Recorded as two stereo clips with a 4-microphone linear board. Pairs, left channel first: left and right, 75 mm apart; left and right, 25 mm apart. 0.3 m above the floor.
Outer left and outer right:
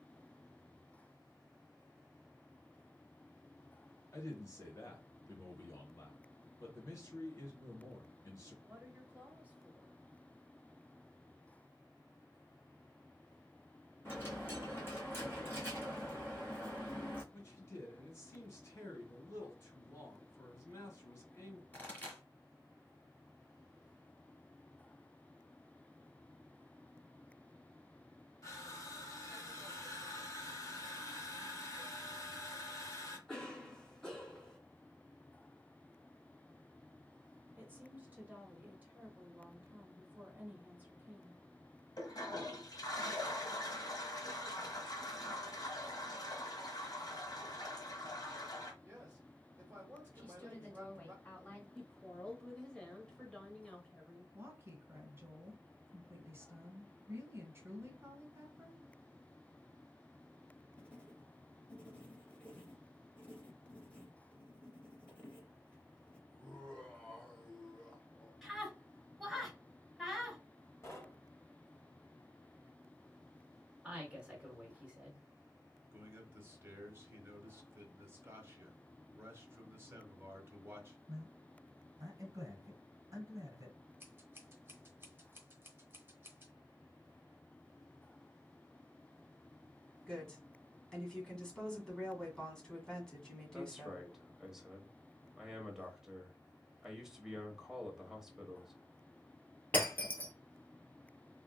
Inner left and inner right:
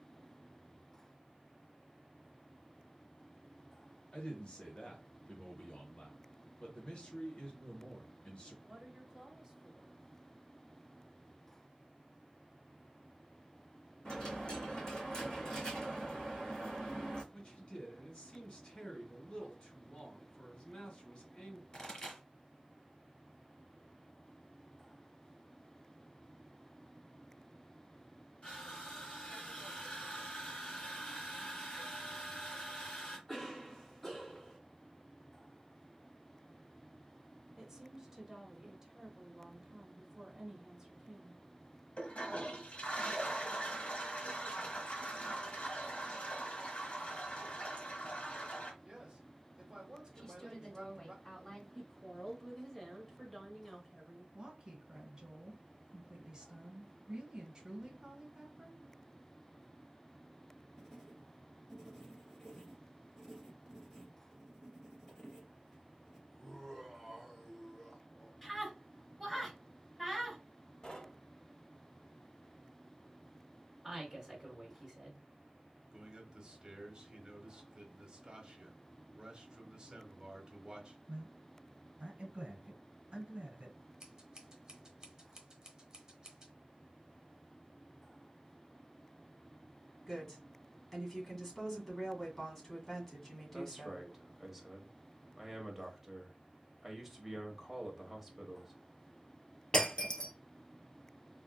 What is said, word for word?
I didn't say that, De Morbihan laughed, but the mystery is no more. In what are your claws for? What you did, and it seems tarried a little too long, for his master was angry. It seemed to Dolly a terribly long time before any answer came. Yes, if I once She stood in the doorway, outlined. He quarreled with his aunt for dining out every walk, he cried Joel, completely stunned. Really and truly, Polly Pepper? I guess I could wait, he said. Going up the stairs, he noticed that Nastasia rushed from the samovar to watch. Well, I'm glad of it. I'm glad of it. Good. And if you can dispose of the railway bonds to advantage, you may do That's so. That's right, I said. I am a doctor. I used to be on call at the hospitals.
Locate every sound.
4.1 s a man speaking: 35° left (ahead or behind), 1.3 m
8.6 s a woman speaking: 20° right (ahead or behind), 1.4 m
14.1 s a dropped coin: 30° left (ahead or behind), 1.6 m
17.3 s a man speaking: 35° left (ahead or behind), 2.5 m
21.7 s a pop: 25° left (ahead or behind), 2.5 m
28.4 s crushing: 40° left (ahead or behind), 2.5 m
33.3 s a cough: 5° left (ahead or behind), 2.5 m
37.6 s a woman speaking: 20° right (ahead or behind), 1.3 m
42.0 s a toilet flushing: 55° left (ahead or behind), 1.1 m
48.8 s a man speaking: 20° right (ahead or behind), 1.4 m
50.1 s a woman speaking: 20° left (ahead or behind), 1.3 m
51.8 s a woman speaking: 10° left (ahead or behind), 0.9 m
54.3 s a woman speaking: 30° right (ahead or behind), 1.4 m
60.8 s writing: 15° left (ahead or behind), 1.8 m
66.3 s laughter: 15° left (ahead or behind), 1.4 m
68.4 s a scream: centre (ahead or behind), 2.5 m
70.8 s knocking: 35° left (ahead or behind), 1.1 m
73.8 s a woman speaking: 10° right (ahead or behind), 1.5 m
75.9 s a man speaking: 30° right (ahead or behind), 1.2 m
81.1 s a man speaking: 50° right (ahead or behind), 1.5 m
84.0 s scissors: 25° right (ahead or behind), 1.1 m
90.1 s a woman speaking: 10° left (ahead or behind), 1.9 m
93.5 s a man speaking: 5° right (ahead or behind), 1.1 m
99.7 s breaking glass: 25° left (ahead or behind), 1.3 m